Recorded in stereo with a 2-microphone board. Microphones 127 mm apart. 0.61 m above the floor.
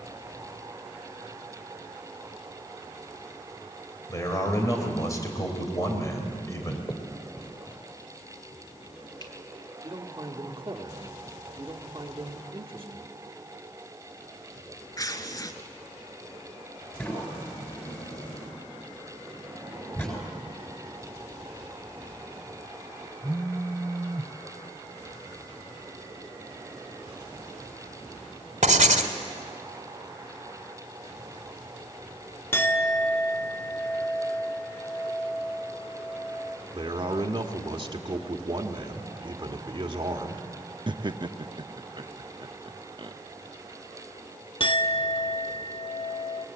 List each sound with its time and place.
4.1 s a man speaking: 25° left (ahead or behind), 3 m
6.9 s a finger snap: 35° left (ahead or behind), 1.8 m
9.8 s a man speaking: 30° right (ahead or behind), 1.5 m
15.0 s tearing paper: 30° left (ahead or behind), 1.2 m
17.0 s a sliding door: 20° left (ahead or behind), 7 m
23.2 s a phone buzzing: 10° right (ahead or behind), 0.6 m
28.6 s writing: 80° right, 1.4 m
32.5 s a clink: 20° left (ahead or behind), 0.7 m
36.7 s a man speaking: 40° right (ahead or behind), 1.3 m
40.9 s laughter: 40° right (ahead or behind), 0.6 m
44.6 s a clink: 45° left (ahead or behind), 0.6 m